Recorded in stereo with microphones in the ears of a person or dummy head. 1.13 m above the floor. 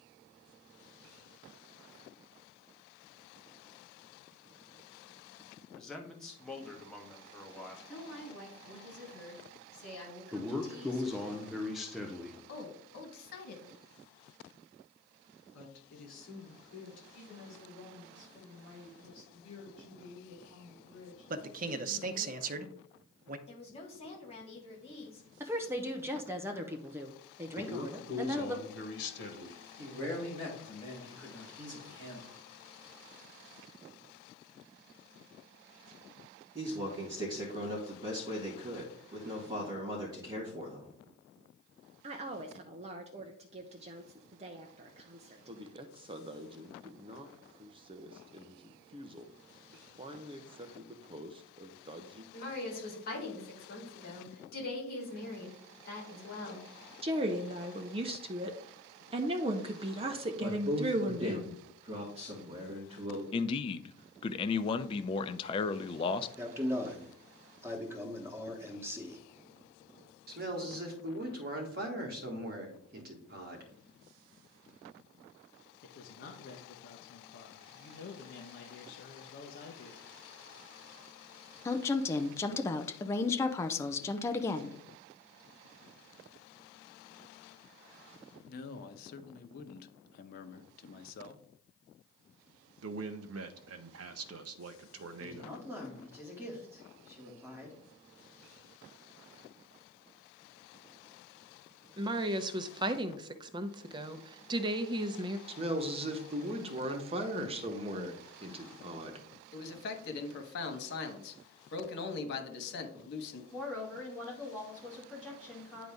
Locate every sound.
5.7 s a man speaking: 5° left (ahead or behind), 1.2 m
7.8 s a woman speaking: 65° left (ahead or behind), 5 m
10.3 s a man speaking: centre (ahead or behind), 0.6 m
12.5 s a woman speaking: 60° left (ahead or behind), 1.3 m
15.5 s a woman speaking: 75° left (ahead or behind), 3 m
17.1 s a woman speaking: 40° left (ahead or behind), 5 m
21.3 s a man speaking: 45° right (ahead or behind), 0.7 m
23.5 s a woman speaking: 30° left (ahead or behind), 1.9 m
25.4 s a woman speaking: 15° right (ahead or behind), 0.6 m
27.6 s a man speaking: 60° left (ahead or behind), 1.4 m
29.8 s a man speaking: 35° left (ahead or behind), 4 m
36.5 s a man speaking: 15° right (ahead or behind), 1.8 m
42.0 s a woman speaking: 35° right (ahead or behind), 0.6 m
45.5 s a man speaking: 30° right (ahead or behind), 0.7 m
52.3 s a woman speaking: 50° left (ahead or behind), 4 m
57.0 s a woman speaking: 30° right (ahead or behind), 0.5 m
60.4 s a man speaking: 25° right (ahead or behind), 1.9 m
63.3 s a man speaking: 25° left (ahead or behind), 0.5 m
66.4 s a man speaking: 10° right (ahead or behind), 1.1 m
70.3 s a man speaking: 50° right (ahead or behind), 1.5 m
75.8 s a man speaking: 55° left (ahead or behind), 0.9 m
81.7 s a woman speaking: 15° left (ahead or behind), 0.5 m
88.5 s a man speaking: 50° left (ahead or behind), 0.8 m
92.8 s a man speaking: 75° right (ahead or behind), 0.5 m
95.2 s a woman speaking: 10° right (ahead or behind), 2 m
102.0 s a woman speaking: 25° right (ahead or behind), 0.5 m
105.5 s a man speaking: 30° right (ahead or behind), 1.0 m
109.5 s a man speaking: 65° left (ahead or behind), 1.3 m
113.5 s a woman speaking: 10° left (ahead or behind), 2.5 m